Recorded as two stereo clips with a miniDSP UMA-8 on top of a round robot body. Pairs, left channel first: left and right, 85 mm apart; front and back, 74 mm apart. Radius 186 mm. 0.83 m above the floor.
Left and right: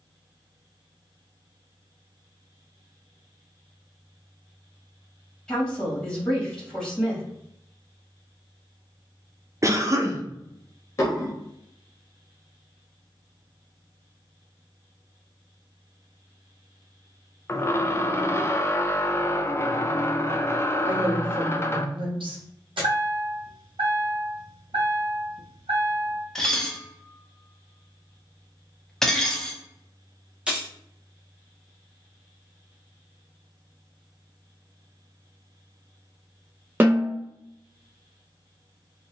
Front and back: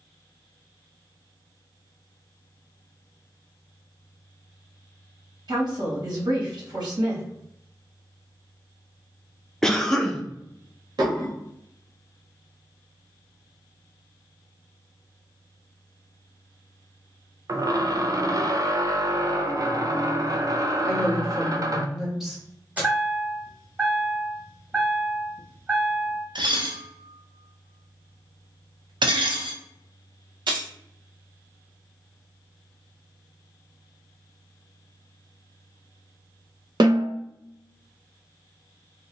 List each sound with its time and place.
5.5 s a woman speaking: 175° left, 1.8 m
9.6 s a cough: 80° right, 0.9 m
11.0 s dishes clattering: 145° left, 0.9 m
17.5 s a squeak: 145° left, 0.5 m
20.9 s a woman speaking: 95° right, 1.3 m
22.8 s a chime: 110° right, 1.4 m
26.4 s dishes clattering: 175° left, 0.6 m
30.5 s keys jangling: 170° right, 1.0 m
36.8 s a snare drum: 160° right, 0.9 m